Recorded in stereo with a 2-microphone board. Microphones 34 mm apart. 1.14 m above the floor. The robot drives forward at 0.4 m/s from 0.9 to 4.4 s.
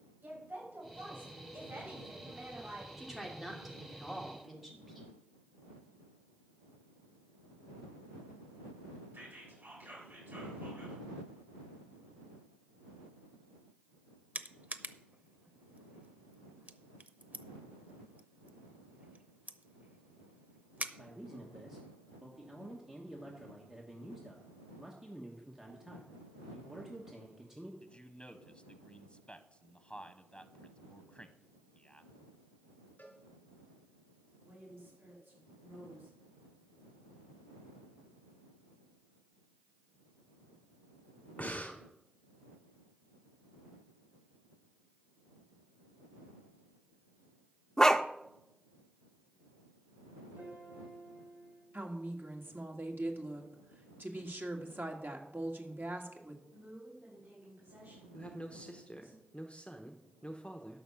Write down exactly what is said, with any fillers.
It bent a wasp, if anything, man alive. She tried not to think at all of Injun Pete. By reason of this, both the element and the electrolyte that have been used up must be renewed from time to time in order to obtain continued. Did you notice the green specks in the hide of that principal crane? He asked. William's spirits rose. How meager and small they did look. To be sure, beside that bulging basket with... Lou had been taking possession. You have no sister, no son, no father.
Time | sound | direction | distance
0.2 | a woman speaking | 80° right | 6 m
3.0 | a woman speaking | 10° right (ahead or behind) | 2.5 m
9.1 | whispering | 90° right | 7 m
14.3 | crushing | 45° right (ahead or behind) | 0.6 m
21.0 | a man speaking | 15° right (ahead or behind) | 1.4 m
27.8 | a man speaking | 30° left (ahead or behind) | 0.7 m
33.0 | a cowbell | 40° left (ahead or behind) | 3 m
34.4 | a woman speaking | 70° right (ahead or behind) | 7 m
41.4 | breathing | 35° left (ahead or behind) | 2 m
47.8 | a dog barking | 10° left (ahead or behind) | 0.6 m
50.4 | a piano | 75° right (ahead or behind) | 6.5 m
51.7 | a woman speaking | 65° right (ahead or behind) | 1.7 m
56.5 | a woman speaking | 70° right (ahead or behind) | 6 m
58.1 | a man speaking | 30° left (ahead or behind) | 1.0 m